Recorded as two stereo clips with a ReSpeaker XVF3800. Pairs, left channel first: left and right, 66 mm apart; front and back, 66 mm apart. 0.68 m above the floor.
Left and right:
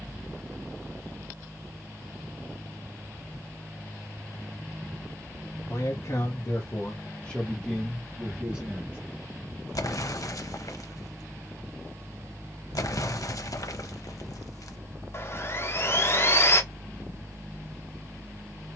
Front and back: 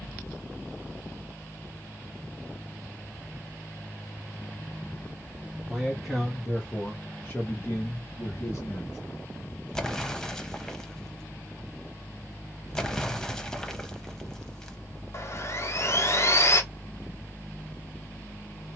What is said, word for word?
My account, therefore, shall begin where his ends.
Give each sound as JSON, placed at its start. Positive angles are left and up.
{"t": 5.7, "sound": "a man speaking", "azimuth_deg": 90, "distance_m": 1.6}
{"t": 9.7, "sound": "an explosion", "azimuth_deg": 80, "distance_m": 0.8}
{"t": 15.1, "sound": "sawing", "azimuth_deg": 40, "distance_m": 0.8}